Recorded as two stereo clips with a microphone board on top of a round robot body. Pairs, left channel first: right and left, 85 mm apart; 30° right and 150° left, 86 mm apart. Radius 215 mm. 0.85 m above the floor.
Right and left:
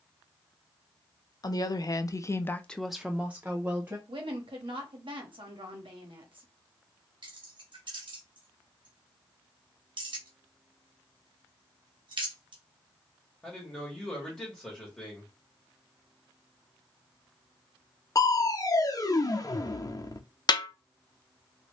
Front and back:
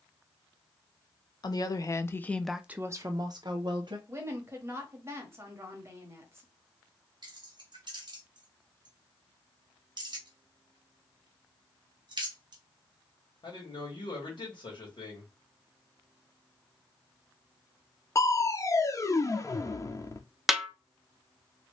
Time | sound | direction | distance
1.4 | a woman speaking | 60° right | 1.0 m
4.1 | a woman speaking | 90° left | 1.5 m
7.2 | keys jangling | 115° left | 1.2 m
13.4 | a man speaking | 10° right | 1.6 m
18.1 | crushing | 65° right | 0.8 m
20.5 | a snare drum | 125° right | 0.6 m